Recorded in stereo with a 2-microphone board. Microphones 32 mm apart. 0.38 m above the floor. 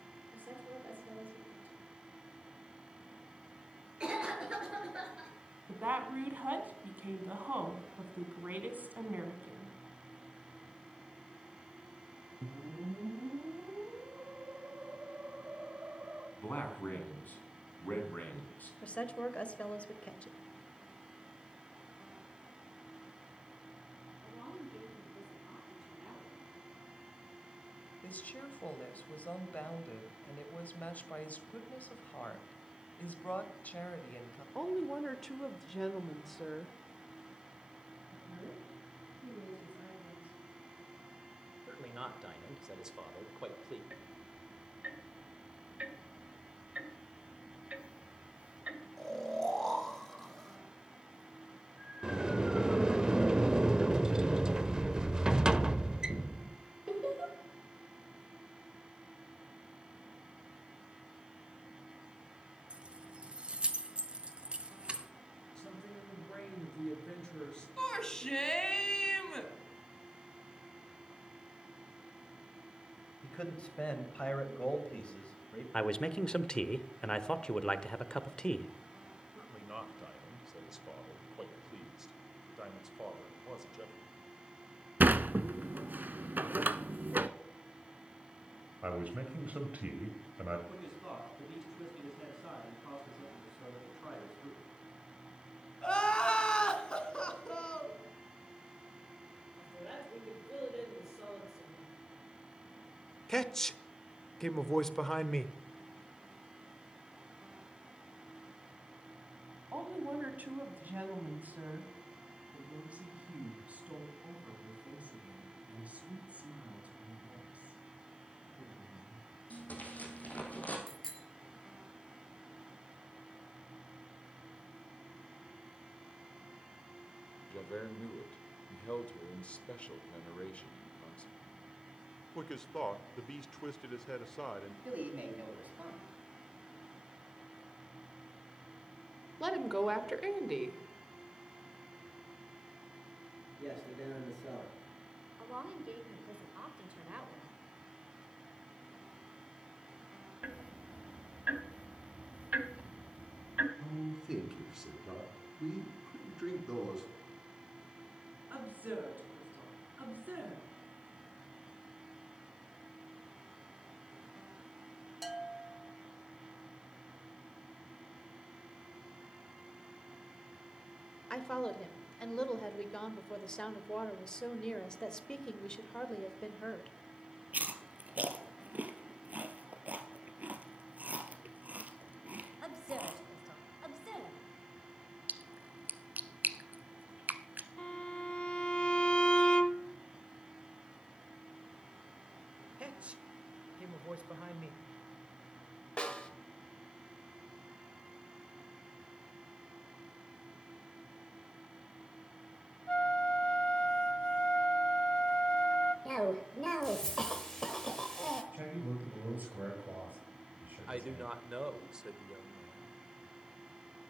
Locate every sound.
0.3 s a woman speaking: 70° right (ahead or behind), 7 m
4.0 s a cough: 30° right (ahead or behind), 7 m
5.7 s a woman speaking: 70° right (ahead or behind), 2.5 m
12.4 s a whoosh: 65° right (ahead or behind), 1.2 m
16.4 s a man speaking: 70° left (ahead or behind), 4 m
18.8 s a woman speaking: 45° left (ahead or behind), 1.3 m
24.2 s a woman speaking: 20° right (ahead or behind), 8.5 m
28.0 s a woman speaking: 55° left (ahead or behind), 1.8 m
34.5 s a woman speaking: 5° left (ahead or behind), 0.8 m
38.1 s a woman speaking: 55° right (ahead or behind), 6 m
41.7 s a man speaking: 25° right (ahead or behind), 1.5 m
43.9 s ticking: 50° right (ahead or behind), 2 m
49.0 s snoring: 5° left (ahead or behind), 6.5 m
52.0 s a sliding door: 30° right (ahead or behind), 0.8 m
56.9 s laughter: 25° right (ahead or behind), 8 m
62.7 s keys jangling: 35° right (ahead or behind), 1.9 m
65.5 s a woman speaking: 25° left (ahead or behind), 5.5 m
67.8 s a shout: 20° left (ahead or behind), 3 m
73.2 s a man speaking: 40° left (ahead or behind), 2.5 m
75.7 s a man speaking: 25° left (ahead or behind), 1.0 m
79.3 s a man speaking: 15° right (ahead or behind), 1.8 m
85.0 s a sliding door: 80° right, 0.7 m
88.8 s a man speaking: 55° right (ahead or behind), 2 m
90.7 s a man speaking: 20° right (ahead or behind), 5 m
95.8 s crying: 30° left (ahead or behind), 2 m
99.6 s a man speaking: 15° right (ahead or behind), 9.5 m
103.3 s a man speaking: 10° left (ahead or behind), 1.0 m
109.7 s a woman speaking: 65° right (ahead or behind), 3 m
112.5 s a woman speaking: 45° right (ahead or behind), 4 m
119.5 s tearing paper: 55° left (ahead or behind), 4 m
120.9 s a bicycle bell: 10° left (ahead or behind), 5.5 m
127.5 s a man speaking: 40° left (ahead or behind), 1.3 m
132.3 s a man speaking: 15° left (ahead or behind), 0.8 m
134.8 s a man speaking: 60° right (ahead or behind), 3.5 m
139.4 s a woman speaking: 5° right (ahead or behind), 1.4 m
143.6 s a man speaking: centre (ahead or behind), 6.5 m
145.4 s a woman speaking: 45° right (ahead or behind), 1.8 m
150.4 s ticking: 60° right (ahead or behind), 1.6 m
153.8 s a man speaking: 10° right (ahead or behind), 3 m
158.5 s a woman speaking: 75° right (ahead or behind), 5.5 m
165.2 s a bell: 5° right (ahead or behind), 1.5 m
171.3 s a woman speaking: 25° left (ahead or behind), 1.3 m
177.5 s chewing: 60° right (ahead or behind), 1.5 m
182.6 s a woman speaking: 15° right (ahead or behind), 2.5 m
185.3 s a splash: 70° right (ahead or behind), 1.0 m
187.8 s a violin: 35° left (ahead or behind), 0.7 m
192.8 s a man speaking: 45° right (ahead or behind), 1.4 m
196.0 s a snare drum: 35° left (ahead or behind), 2.0 m
202.9 s a flute: 40° left (ahead or behind), 0.7 m
206.1 s a cough: 15° left (ahead or behind), 1.2 m
208.5 s a man speaking: 70° right (ahead or behind), 8 m
210.9 s a man speaking: 30° right (ahead or behind), 1.0 m